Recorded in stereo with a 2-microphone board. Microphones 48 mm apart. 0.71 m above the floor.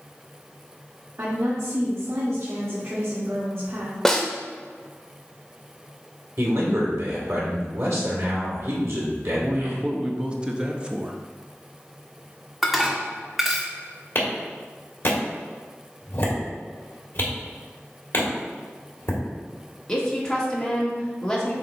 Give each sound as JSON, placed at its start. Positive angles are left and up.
{"t": 1.2, "sound": "a woman speaking", "side_deg": -65, "distance_m": 1.5}
{"t": 4.0, "sound": "a snare drum", "side_deg": 5, "distance_m": 0.9}
{"t": 6.4, "sound": "a man speaking", "side_deg": -65, "distance_m": 2.5}
{"t": 9.3, "sound": "a man speaking", "side_deg": -20, "distance_m": 0.7}
{"t": 12.6, "sound": "dishes clattering", "side_deg": -5, "distance_m": 1.0}
{"t": 14.2, "sound": "a clap", "side_deg": 40, "distance_m": 2.5}
{"t": 19.9, "sound": "a woman speaking", "side_deg": 10, "distance_m": 1.7}